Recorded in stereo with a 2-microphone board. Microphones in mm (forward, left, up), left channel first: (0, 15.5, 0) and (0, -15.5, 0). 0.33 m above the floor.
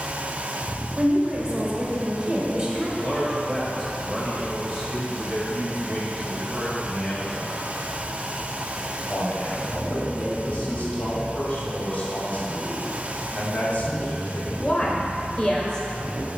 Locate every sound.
1.0 s a woman speaking: 20° right (ahead or behind), 1.0 m
3.0 s a man speaking: centre (ahead or behind), 1.3 m
9.1 s a man speaking: 40° left (ahead or behind), 2.5 m
14.6 s a woman speaking: 20° left (ahead or behind), 0.9 m